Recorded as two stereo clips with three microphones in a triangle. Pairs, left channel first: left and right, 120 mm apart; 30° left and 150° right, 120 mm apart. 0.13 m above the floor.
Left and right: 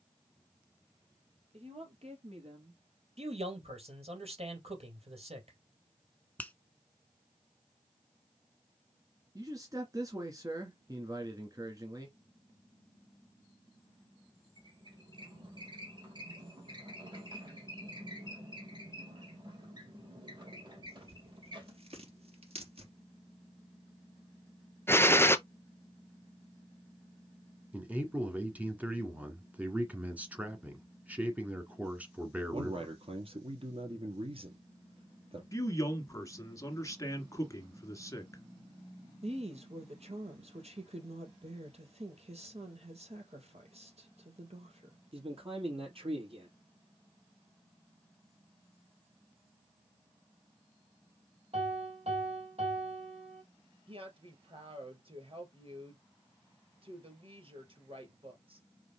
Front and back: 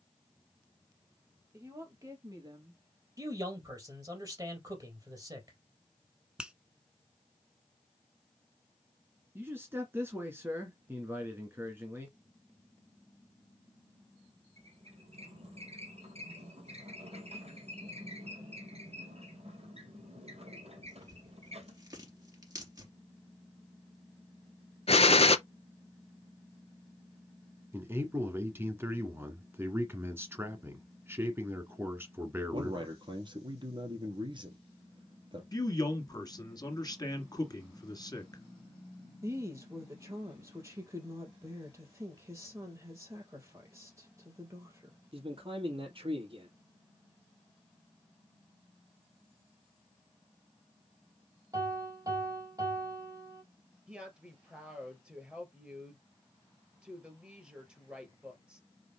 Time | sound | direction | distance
1.5 | a woman speaking | 85° right | 3 m
3.2 | a man speaking | 95° right | 4 m
6.4 | a finger snap | 145° left | 0.8 m
9.3 | a man speaking | 100° right | 1.8 m
14.6 | a squeak | 135° right | 2.5 m
20.9 | tearing paper | 100° right | 3.5 m
24.9 | a gunshot | 25° left | 0.6 m
27.7 | a man speaking | 140° right | 1.7 m
32.5 | a man speaking | 110° right | 2.5 m
35.5 | a man speaking | 50° left | 1.7 m
39.2 | a woman speaking | 90° right | 3.5 m
45.1 | a man speaking | 115° right | 3 m
51.5 | a piano | 95° right | 4 m
53.9 | a woman speaking | 70° right | 3 m